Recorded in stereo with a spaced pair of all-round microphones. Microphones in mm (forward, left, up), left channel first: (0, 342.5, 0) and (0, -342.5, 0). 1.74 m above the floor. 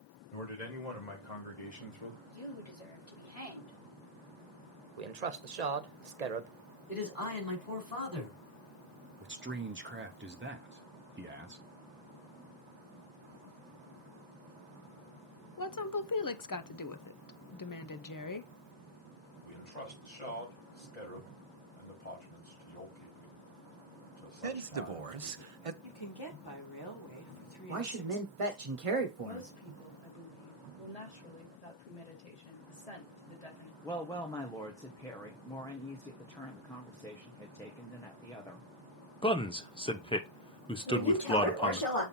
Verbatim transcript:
Nor did any one of my congregations rule. You deserve to be hanged. We entrust the shard, Scarab. It is I and my poor father. What strange craft is that? He asked. What's Uncle Felix got to do with it? Demanded Jerry. We entrust the shard, Scarab, and the parchments to your keeping. Elf Divorce. You can get by railway for three. Why should men fetch and carry for them? Most people, I believe, will naturally, without premeditation, assent to the definite. Well, well, my lord, said Perry, more uneasy at the turn the conversation had taken than at the other. Buns, said Pitt, who stood with Claude upon him.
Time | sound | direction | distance
0.3 | a man speaking | 80° left | 3 m
2.3 | a woman speaking | 60° left (ahead or behind) | 4.5 m
5.0 | a man speaking | 70° right (ahead or behind) | 1.0 m
6.9 | a man speaking | 85° left | 4.5 m
9.2 | a man speaking | 15° right (ahead or behind) | 0.8 m
15.6 | a woman speaking | 30° left (ahead or behind) | 0.6 m
19.4 | a man speaking | 85° left | 5.5 m
24.4 | a man speaking | 55° right (ahead or behind) | 0.8 m
25.8 | a woman speaking | 35° left (ahead or behind) | 2.5 m
27.7 | a man speaking | 50° right (ahead or behind) | 1.2 m
29.2 | a woman speaking | 65° left (ahead or behind) | 3 m
33.8 | a woman speaking | 5° left (ahead or behind) | 1.3 m
39.2 | a man speaking | 10° left (ahead or behind) | 0.9 m
40.9 | a woman speaking | 50° left (ahead or behind) | 3.5 m